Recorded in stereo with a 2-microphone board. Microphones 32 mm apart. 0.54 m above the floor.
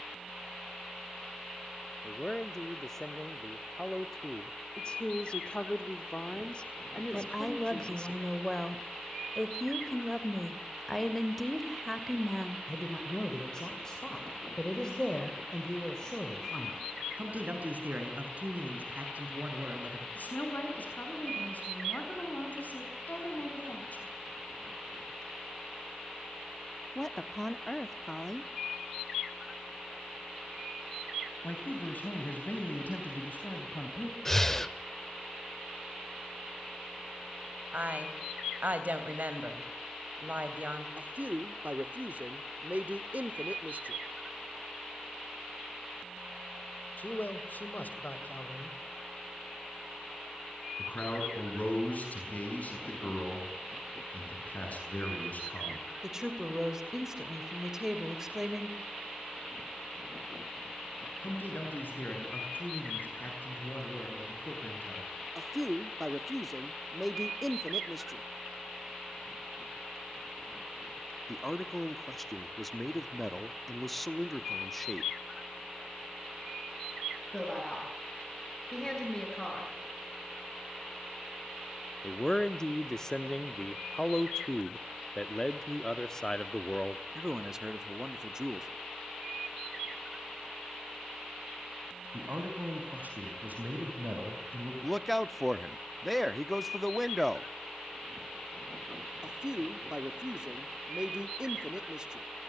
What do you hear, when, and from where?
2.0 s a man speaking: 15° left (ahead or behind), 0.8 m
4.8 s a woman speaking: 35° left (ahead or behind), 1.6 m
7.1 s a woman speaking: centre (ahead or behind), 2.5 m
12.7 s a woman speaking: 25° left (ahead or behind), 3 m
17.2 s a man speaking: 55° right (ahead or behind), 6 m
20.1 s a woman speaking: 60° left (ahead or behind), 6.5 m
26.9 s a woman speaking: 15° left (ahead or behind), 1.1 m
31.4 s a man speaking: 65° left (ahead or behind), 3.5 m
34.2 s breathing: 15° left (ahead or behind), 0.9 m
37.7 s a woman speaking: 60° right (ahead or behind), 3.5 m
41.0 s a man speaking: 55° right (ahead or behind), 1.1 m
47.0 s a man speaking: 65° left (ahead or behind), 2 m
50.8 s a man speaking: 50° left (ahead or behind), 7.5 m
56.0 s a woman speaking: 15° right (ahead or behind), 2.5 m
61.2 s a man speaking: 80° left, 8 m
65.3 s a man speaking: centre (ahead or behind), 1.0 m
71.3 s a man speaking: 5° left (ahead or behind), 0.9 m
77.3 s a woman speaking: 15° left (ahead or behind), 10 m
82.0 s a man speaking: 20° left (ahead or behind), 0.8 m
87.2 s a man speaking: 20° right (ahead or behind), 1.0 m
92.1 s a man speaking: 60° right (ahead or behind), 3.5 m
94.8 s a man speaking: centre (ahead or behind), 0.6 m
99.2 s a man speaking: 25° right (ahead or behind), 1.2 m